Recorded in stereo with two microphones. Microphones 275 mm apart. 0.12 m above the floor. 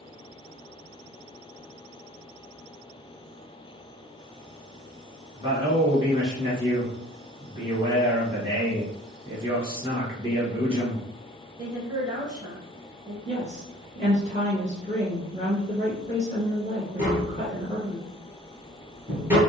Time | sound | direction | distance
5.3 | a man speaking | 20° right (ahead or behind) | 1.6 m
11.6 | a woman speaking | 15° right (ahead or behind) | 1.4 m
13.2 | a woman speaking | 25° left (ahead or behind) | 1.5 m
17.0 | tapping | 5° right (ahead or behind) | 1.6 m